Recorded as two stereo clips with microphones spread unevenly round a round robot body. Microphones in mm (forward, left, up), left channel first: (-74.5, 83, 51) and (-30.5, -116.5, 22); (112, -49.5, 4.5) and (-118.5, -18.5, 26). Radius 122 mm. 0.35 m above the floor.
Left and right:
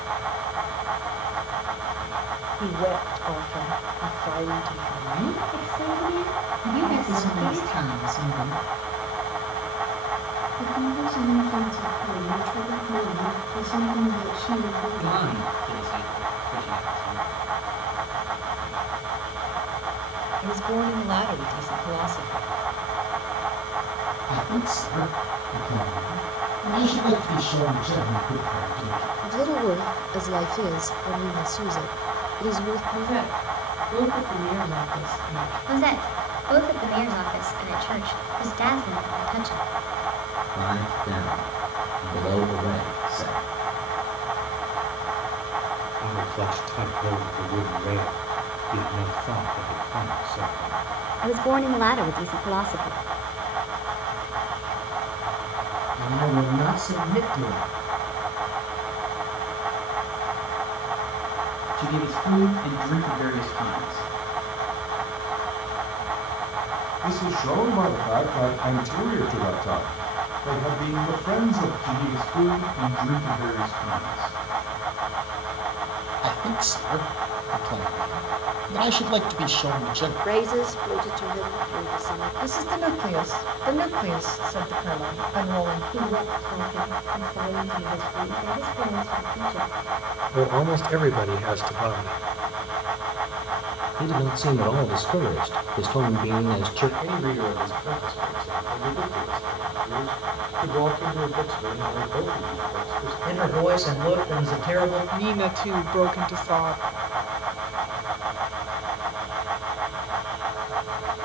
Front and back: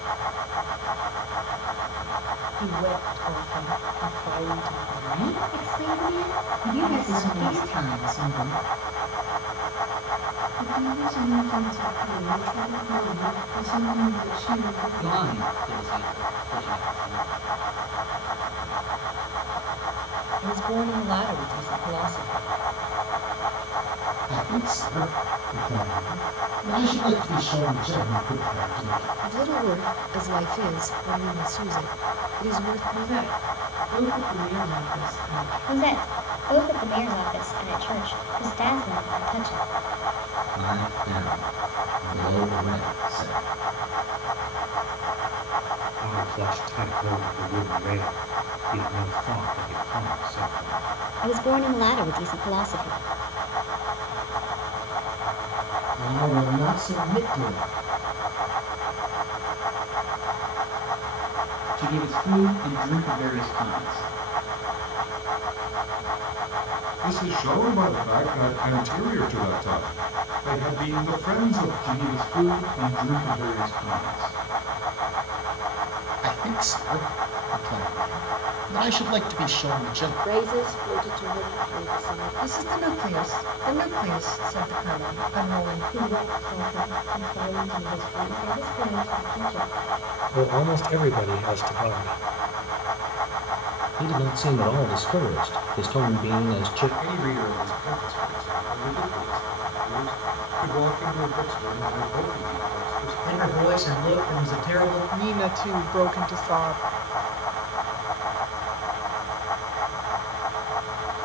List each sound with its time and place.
2.6 s a woman speaking: 175° right, 1.6 m; by 4.8 s 130° right, 2 m
4.9 s a woman speaking: 30° left, 2.5 m
6.6 s a woman speaking: 110° right, 3.5 m
10.6 s a woman speaking: 170° left, 4.5 m
15.0 s a man speaking: 120° right, 4.5 m
20.4 s a woman speaking: 120° right, 1.7 m
24.3 s a man speaking: 95° left, 4.5 m
29.2 s a woman speaking: 175° left, 1.2 m
32.9 s a woman speaking: 160° right, 6 m
35.7 s a woman speaking: 60° right, 2.5 m
40.5 s a man speaking: straight behind, 4.5 m
46.0 s a man speaking: 140° right, 5 m
51.2 s a woman speaking: 15° left, 1.0 m
56.0 s a man speaking: 120° right, 6 m
61.8 s a man speaking: 115° left, 2 m
67.0 s a man speaking: 25° left, 3 m
71.8 s a man speaking: 70° left, 5 m
76.2 s a man speaking: 140° right, 2 m
80.2 s a woman speaking: 145° right, 1.2 m
82.4 s a woman speaking: 150° right, 2 m
85.9 s a woman speaking: 45° right, 1.7 m
90.3 s a man speaking: 15° right, 1.2 m
94.0 s a man speaking: 35° left, 1.3 m
97.0 s a man speaking: 20° right, 2.5 m
103.2 s a man speaking: 5° left, 3 m
105.1 s a woman speaking: 115° right, 1.1 m